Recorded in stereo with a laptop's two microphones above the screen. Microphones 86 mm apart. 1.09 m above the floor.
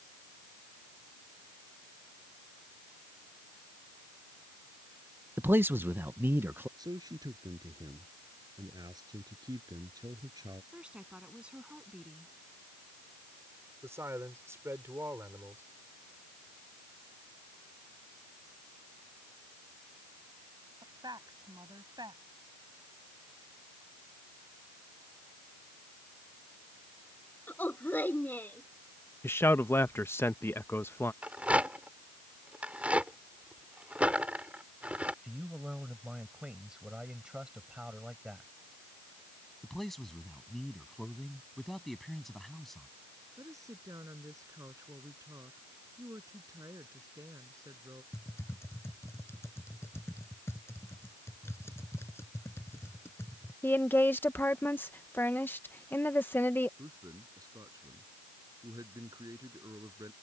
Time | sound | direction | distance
5.4 | a man speaking | 25° right (ahead or behind) | ?
6.8 | a man speaking | 50° right (ahead or behind) | ?
10.7 | a woman speaking | 10° right (ahead or behind) | ?
13.8 | a man speaking | 30° right (ahead or behind) | ?
20.8 | a woman speaking | 55° right (ahead or behind) | ?
27.5 | a woman speaking | 25° left (ahead or behind) | ?
29.2 | a man speaking | 25° left (ahead or behind) | ?
31.2 | a rattle | 15° right (ahead or behind) | ?
35.2 | a man speaking | 10° right (ahead or behind) | ?
39.6 | a man speaking | centre (ahead or behind) | ?
43.4 | a woman speaking | 40° right (ahead or behind) | ?
48.1 | typing on a keyboard | 30° left (ahead or behind) | ?
53.6 | a woman speaking | 25° left (ahead or behind) | ?
56.8 | a man speaking | 45° right (ahead or behind) | ?